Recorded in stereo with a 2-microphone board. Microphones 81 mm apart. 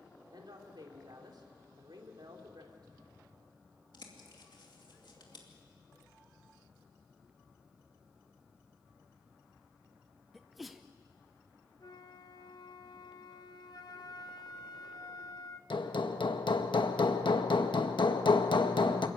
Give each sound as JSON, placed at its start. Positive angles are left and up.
{"t": 0.3, "sound": "a woman speaking", "side_deg": -60, "distance_m": 3.0}
{"t": 3.9, "sound": "a bird", "side_deg": 70, "distance_m": 2.5}
{"t": 10.3, "sound": "a sneeze", "side_deg": 0, "distance_m": 0.6}
{"t": 11.8, "sound": "a flute", "side_deg": 60, "distance_m": 1.1}
{"t": 15.7, "sound": "hammering", "side_deg": 80, "distance_m": 1.0}